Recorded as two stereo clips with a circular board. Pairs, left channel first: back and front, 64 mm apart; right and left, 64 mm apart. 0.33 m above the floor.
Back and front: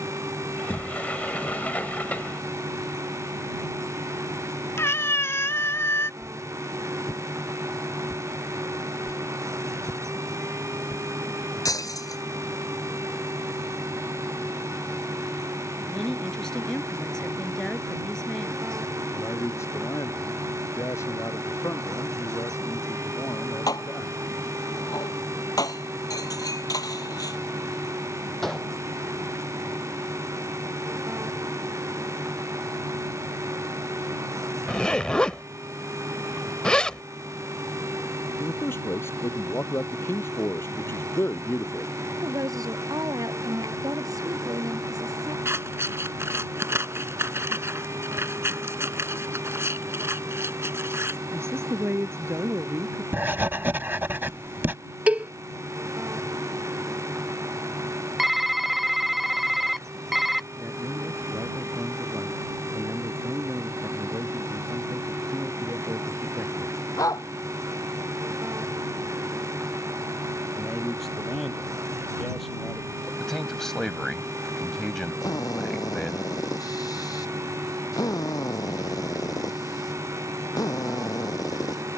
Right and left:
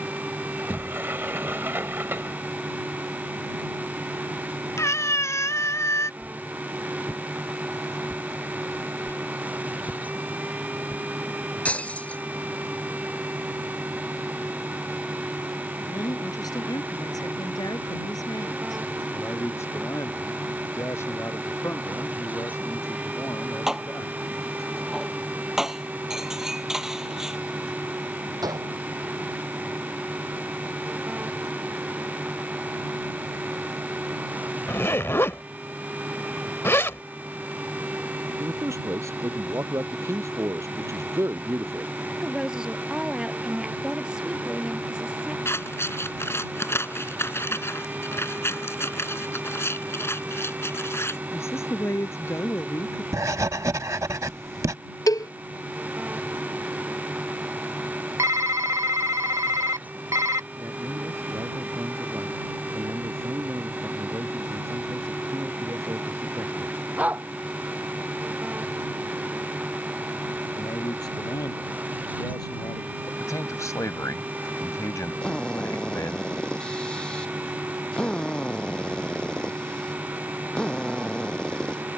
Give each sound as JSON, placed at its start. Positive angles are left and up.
{"t": 0.5, "sound": "a sliding door", "azimuth_deg": 125}
{"t": 4.8, "sound": "a cat meowing", "azimuth_deg": -135}
{"t": 6.2, "sound": "a whoosh", "azimuth_deg": -145}
{"t": 11.7, "sound": "breaking glass", "azimuth_deg": -160}
{"t": 15.9, "sound": "a woman speaking", "azimuth_deg": -100}
{"t": 19.1, "sound": "a man speaking", "azimuth_deg": -140}
{"t": 23.7, "sound": "dishes clattering", "azimuth_deg": 170}
{"t": 28.4, "sound": "a gunshot", "azimuth_deg": 95}
{"t": 34.7, "sound": "a zipper", "azimuth_deg": -110}
{"t": 38.4, "sound": "a man speaking", "azimuth_deg": 130}
{"t": 42.2, "sound": "a woman speaking", "azimuth_deg": 10}
{"t": 45.5, "sound": "scissors", "azimuth_deg": -45}
{"t": 51.3, "sound": "a woman speaking", "azimuth_deg": -45}
{"t": 53.1, "sound": "writing", "azimuth_deg": 55}
{"t": 55.1, "sound": "a cowbell", "azimuth_deg": -65}
{"t": 58.2, "sound": "typing on a keyboard", "azimuth_deg": 85}
{"t": 60.6, "sound": "a man speaking", "azimuth_deg": 50}
{"t": 67.0, "sound": "a dog barking", "azimuth_deg": 155}
{"t": 70.5, "sound": "a man speaking", "azimuth_deg": -90}
{"t": 73.2, "sound": "a man speaking", "azimuth_deg": -100}
{"t": 75.2, "sound": "a drill", "azimuth_deg": -165}